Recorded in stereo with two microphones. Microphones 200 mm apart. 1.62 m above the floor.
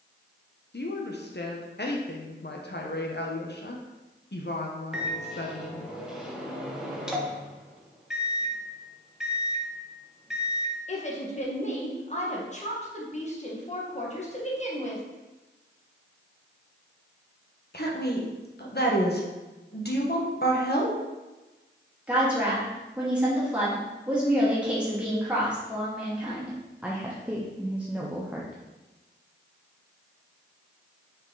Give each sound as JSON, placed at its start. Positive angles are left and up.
{"t": 0.7, "sound": "a woman speaking", "side_deg": 60, "distance_m": 0.8}
{"t": 4.9, "sound": "a microwave", "side_deg": -5, "distance_m": 1.0}
{"t": 10.9, "sound": "a woman speaking", "side_deg": 35, "distance_m": 1.4}
{"t": 17.7, "sound": "a woman speaking", "side_deg": 55, "distance_m": 1.3}
{"t": 22.1, "sound": "a woman speaking", "side_deg": -5, "distance_m": 3.0}
{"t": 26.8, "sound": "a woman speaking", "side_deg": -5, "distance_m": 0.8}